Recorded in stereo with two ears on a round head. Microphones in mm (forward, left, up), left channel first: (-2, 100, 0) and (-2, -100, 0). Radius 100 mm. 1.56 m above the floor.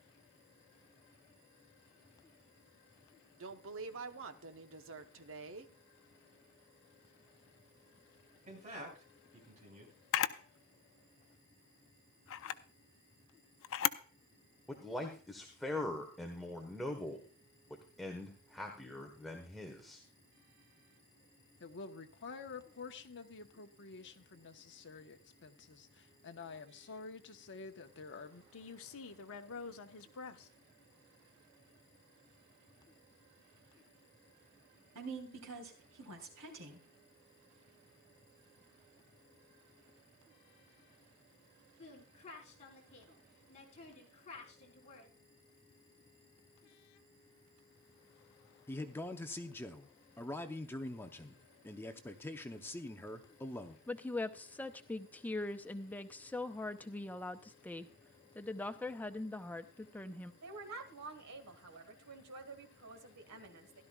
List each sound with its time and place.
3.4 s a woman speaking: 60° right (ahead or behind), 1.0 m
8.5 s a man speaking: 35° right (ahead or behind), 6 m
10.1 s a camera shutter: 65° left (ahead or behind), 0.6 m
14.7 s a man speaking: centre (ahead or behind), 1.3 m
21.6 s a woman speaking: 55° left (ahead or behind), 1.1 m
28.5 s a woman speaking: 65° left (ahead or behind), 1.1 m
35.0 s a woman speaking: 85° right, 3 m
41.8 s a woman speaking: 35° left (ahead or behind), 4.5 m
48.7 s a man speaking: 10° left (ahead or behind), 0.7 m
53.9 s a woman speaking: 5° left (ahead or behind), 0.7 m
60.4 s a woman speaking: 80° right, 1.7 m